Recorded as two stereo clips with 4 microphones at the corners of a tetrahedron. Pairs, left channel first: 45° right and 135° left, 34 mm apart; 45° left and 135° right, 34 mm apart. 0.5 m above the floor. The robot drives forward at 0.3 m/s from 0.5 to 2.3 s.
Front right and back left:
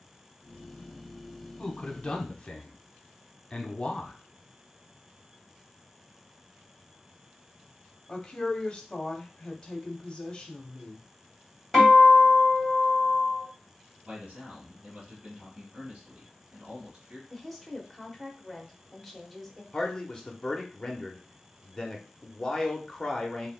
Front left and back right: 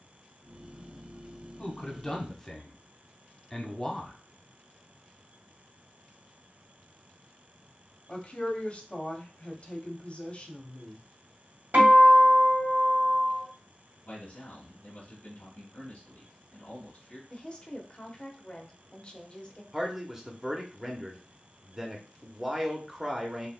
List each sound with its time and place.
1.6 s a man speaking: 10° right, 1.1 m; by 4.1 s 15° right, 0.9 m
8.1 s a woman speaking: 20° left, 0.9 m
11.7 s a guitar: 130° right, 2.5 m
14.1 s a man speaking: 95° left, 2.5 m
17.3 s a woman speaking: 45° left, 1.0 m
19.7 s a man speaking: 75° right, 0.9 m